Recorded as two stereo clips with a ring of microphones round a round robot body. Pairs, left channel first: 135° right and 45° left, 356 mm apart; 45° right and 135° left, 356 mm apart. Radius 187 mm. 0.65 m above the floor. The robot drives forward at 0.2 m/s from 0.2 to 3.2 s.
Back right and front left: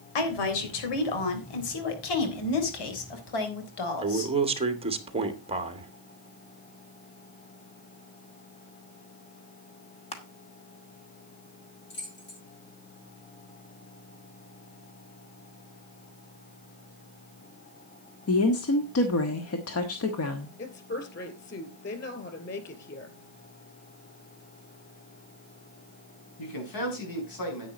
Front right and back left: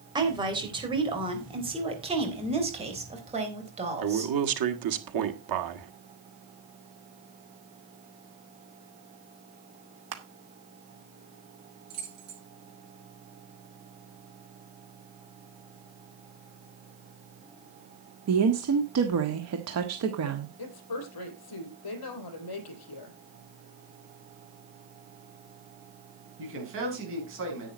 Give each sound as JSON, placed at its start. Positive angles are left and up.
{"t": 0.1, "sound": "a woman speaking", "azimuth_deg": -145, "distance_m": 3.5}
{"t": 4.0, "sound": "a man speaking", "azimuth_deg": 120, "distance_m": 2.0}
{"t": 10.1, "sound": "crushing", "azimuth_deg": 150, "distance_m": 2.5}
{"t": 11.9, "sound": "keys jangling", "azimuth_deg": 165, "distance_m": 5.5}
{"t": 18.3, "sound": "a woman speaking", "azimuth_deg": 180, "distance_m": 1.4}
{"t": 20.6, "sound": "a woman speaking", "azimuth_deg": -75, "distance_m": 3.0}
{"t": 26.4, "sound": "a man speaking", "azimuth_deg": -170, "distance_m": 5.5}